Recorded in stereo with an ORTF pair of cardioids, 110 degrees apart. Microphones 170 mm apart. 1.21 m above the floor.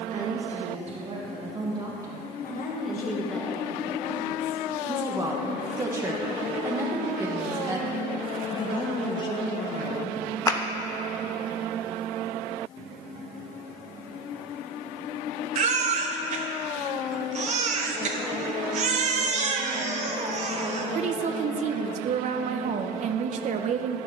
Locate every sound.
0.1 s a woman speaking: 50° right, 2 m; by 3.4 s 5° left, 1.9 m
2.4 s a woman speaking: 55° left, 2 m
4.9 s a woman speaking: 15° right, 1.1 m
8.5 s a woman speaking: 25° left, 1.0 m
10.5 s a clap: 20° left, 0.8 m
15.6 s a baby crying: 45° right, 0.9 m
20.9 s a woman speaking: 45° right, 0.6 m